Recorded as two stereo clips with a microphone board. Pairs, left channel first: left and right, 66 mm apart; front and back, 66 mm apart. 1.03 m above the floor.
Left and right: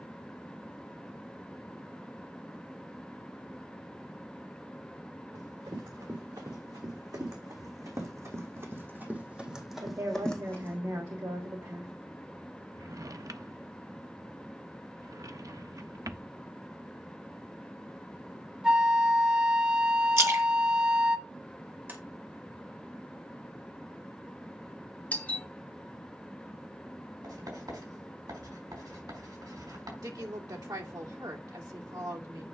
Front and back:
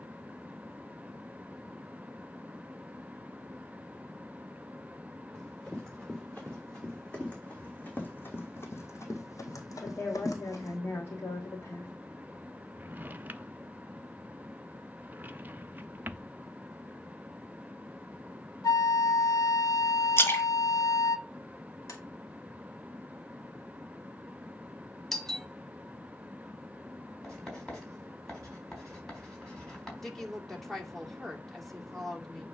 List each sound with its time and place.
5.3 s running footsteps: 85° right, 5.5 m; by 10.8 s 25° left, 2.5 m
9.8 s a woman speaking: 55° right, 1.6 m
12.7 s a drawer: 115° right, 0.5 m
18.6 s a flute: 15° right, 1.2 m
20.2 s a splash: 50° right, 2.0 m
21.9 s tapping: 30° right, 2 m
25.1 s a doorbell: 80° left, 0.9 m
27.2 s writing: 85° right, 4.5 m
30.0 s a woman speaking: 85° right, 2.5 m